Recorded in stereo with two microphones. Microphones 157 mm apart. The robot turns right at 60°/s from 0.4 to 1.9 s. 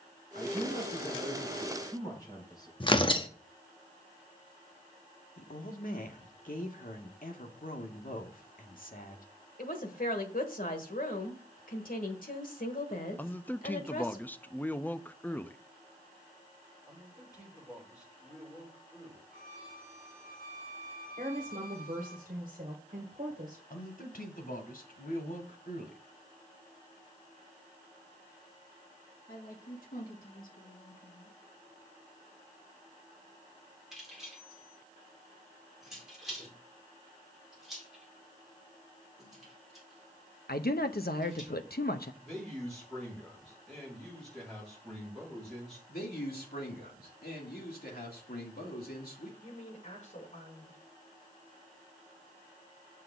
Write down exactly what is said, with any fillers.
I think that the generation takes too much emphasis. The old man gave her an ever-growing loaf and said, It was a fairly good-sized room, containing two single beds. On the thirteenth of August, we awoke early. On the thirteenth of August, we awoke early. Aramis mumbled verses to himself, and Porthos... On the thirteenth of August, we awoke early. I like you twenty times better than him. I do not desire to put too much... They use spring guns, and used to have spring bows in... They use spring guns, and used to have spring bows in... You mean Axel Island.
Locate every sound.
0.3 s a man speaking: 65° left, 4.5 m; by 2.7 s 155° left, 4.5 m
2.8 s tearing paper: 30° left (ahead or behind), 0.7 m
5.4 s a woman speaking: 60° left (ahead or behind), 1.3 m
9.6 s a woman speaking: 65° left (ahead or behind), 1.6 m
13.2 s a man speaking: 10° left (ahead or behind), 0.5 m
16.9 s a man speaking: 25° left (ahead or behind), 6 m
19.3 s a violin: 65° left (ahead or behind), 3 m
21.2 s a woman speaking: 55° right (ahead or behind), 1.6 m
23.7 s a man speaking: 65° left (ahead or behind), 1.7 m
29.3 s a woman speaking: 65° left (ahead or behind), 2.5 m
33.9 s keys jangling: centre (ahead or behind), 4 m
40.5 s a man speaking: 80° left, 0.8 m
42.2 s a man speaking: 5° left (ahead or behind), 5 m
45.9 s a man speaking: 80° left, 2.5 m
49.4 s a woman speaking: 50° left (ahead or behind), 6.5 m